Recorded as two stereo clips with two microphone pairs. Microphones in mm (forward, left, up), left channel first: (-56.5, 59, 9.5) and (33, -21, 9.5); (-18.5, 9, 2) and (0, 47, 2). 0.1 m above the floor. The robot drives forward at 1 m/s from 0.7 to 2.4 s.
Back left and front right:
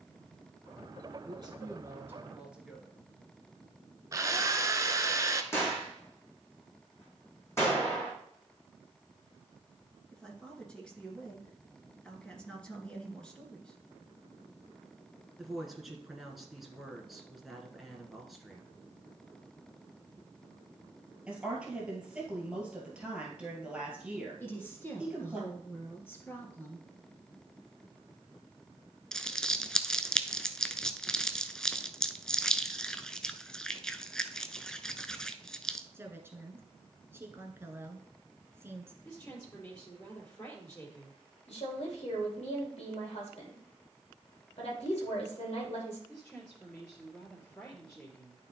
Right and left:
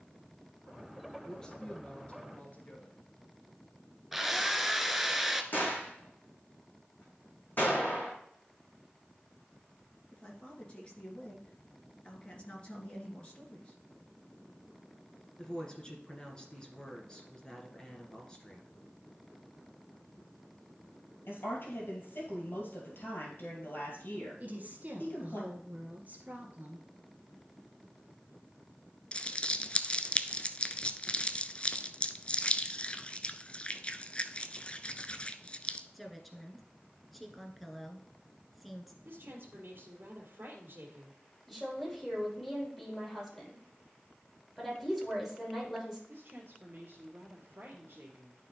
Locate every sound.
1.2 s a man speaking: 45° right, 1.7 m; by 3.0 s 115° right, 1.6 m
4.1 s a drill: 10° right, 0.7 m
5.5 s a gunshot: 155° right, 3.5 m
10.1 s a man speaking: 145° right, 1.8 m
15.4 s a woman speaking: 130° right, 1.4 m
21.3 s a woman speaking: 120° right, 2.5 m
24.4 s a woman speaking: 80° left, 1.7 m
29.1 s crumpling: 145° right, 0.5 m
35.9 s a woman speaking: 25° right, 1.1 m
39.0 s a woman speaking: 75° left, 3 m
41.5 s a woman speaking: 160° left, 4 m
46.1 s a woman speaking: 65° left, 2.5 m